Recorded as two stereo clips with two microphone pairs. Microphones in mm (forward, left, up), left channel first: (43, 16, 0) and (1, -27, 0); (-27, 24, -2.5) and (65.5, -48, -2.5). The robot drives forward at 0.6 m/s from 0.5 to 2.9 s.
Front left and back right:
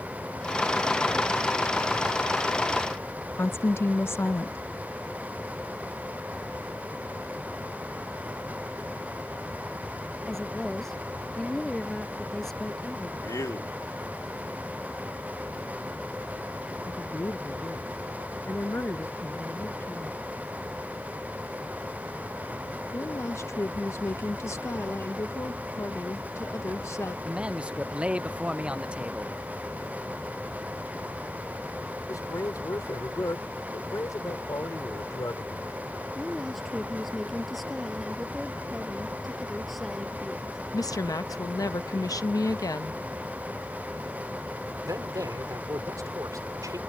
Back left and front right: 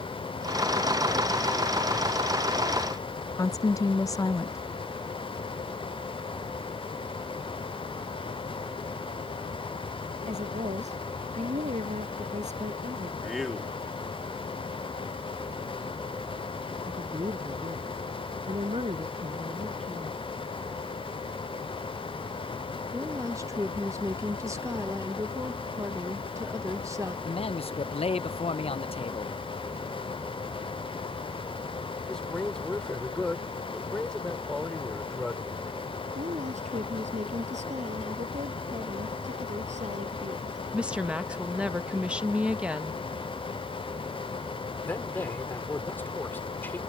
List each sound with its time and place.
3.4 s a woman speaking: 85° left
10.2 s a woman speaking: 35° right
13.2 s a man speaking: 50° left
16.9 s a woman speaking: straight ahead
22.9 s a woman speaking: 20° left
27.2 s a man speaking: 160° left
32.1 s a man speaking: 60° left
36.1 s a woman speaking: 45° right
40.7 s a woman speaking: 40° left
44.9 s a man speaking: 145° right